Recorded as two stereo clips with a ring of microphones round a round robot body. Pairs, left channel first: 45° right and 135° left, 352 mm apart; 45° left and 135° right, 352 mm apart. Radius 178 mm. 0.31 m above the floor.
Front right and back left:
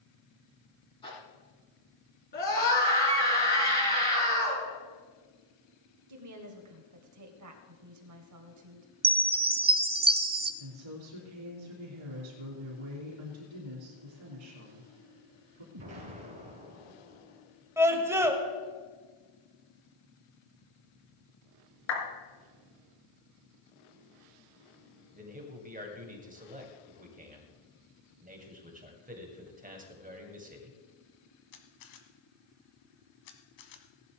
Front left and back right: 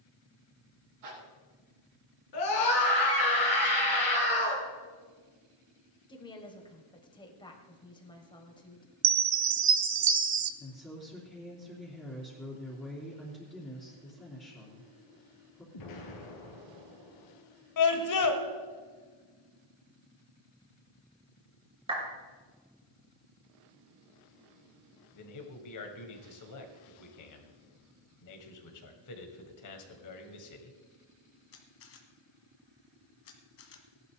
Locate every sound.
1.0 s a zipper: 120° right, 6 m
2.3 s a scream: 20° left, 4 m
6.1 s a woman speaking: 120° left, 2 m
9.0 s a chime: 165° right, 0.5 m
10.6 s a woman speaking: 130° left, 3.5 m
15.7 s an explosion: 80° left, 3 m
17.8 s a scream: 55° left, 1.4 m
21.9 s a clap: 60° right, 4 m
25.1 s a man speaking: 70° left, 2 m
31.5 s a camera shutter: 10° right, 1.8 m